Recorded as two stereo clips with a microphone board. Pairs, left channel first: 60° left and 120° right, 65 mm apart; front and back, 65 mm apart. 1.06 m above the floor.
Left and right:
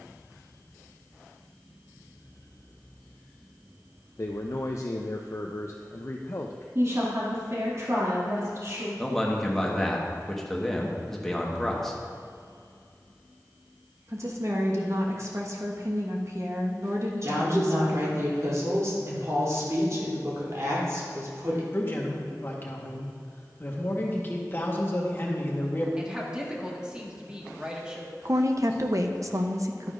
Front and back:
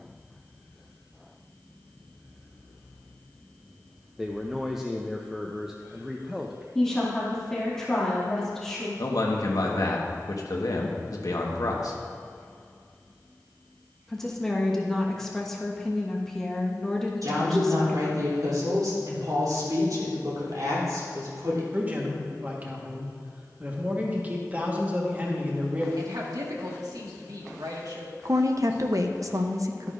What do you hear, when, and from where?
4.2 s a man speaking: 100° left, 0.5 m
6.8 s a woman speaking: 80° right, 2.5 m
9.0 s a man speaking: 25° right, 1.3 m
14.1 s a woman speaking: 80° right, 1.3 m
17.2 s a woman speaking: 160° right, 3 m
21.7 s a man speaking: 120° left, 1.3 m
26.0 s a woman speaking: 165° left, 1.6 m
28.2 s a woman speaking: 150° right, 0.7 m